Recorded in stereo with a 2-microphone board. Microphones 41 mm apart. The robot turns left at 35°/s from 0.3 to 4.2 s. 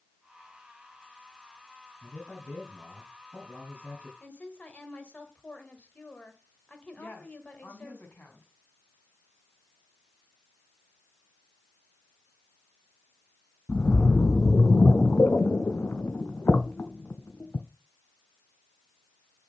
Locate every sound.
2.0 s a man speaking: 115° left, 3 m; by 4.1 s 45° left, 3 m
4.2 s a woman speaking: 35° left (ahead or behind), 1.5 m
7.0 s a woman speaking: 65° left (ahead or behind), 2.5 m
13.7 s a splash: 85° left, 0.7 m